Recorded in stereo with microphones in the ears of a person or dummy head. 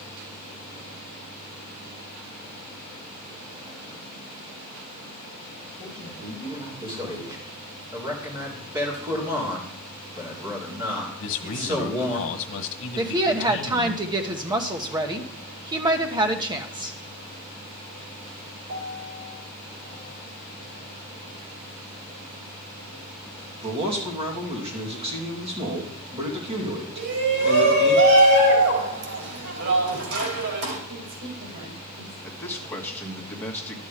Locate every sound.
5.8 s a man speaking: 25° right (ahead or behind), 6.5 m; by 7.6 s 20° right (ahead or behind), 4.5 m
7.9 s a man speaking: 15° right (ahead or behind), 3.5 m
11.2 s a man speaking: 65° left (ahead or behind), 1.2 m
13.0 s a woman speaking: 15° right (ahead or behind), 1.1 m
18.7 s a piano: 65° right (ahead or behind), 5 m
23.6 s a man speaking: 20° right (ahead or behind), 2.5 m
27.0 s a shout: 80° right, 4.5 m
30.9 s a woman speaking: 75° right (ahead or behind), 3.5 m
32.2 s a man speaking: 15° left (ahead or behind), 1.6 m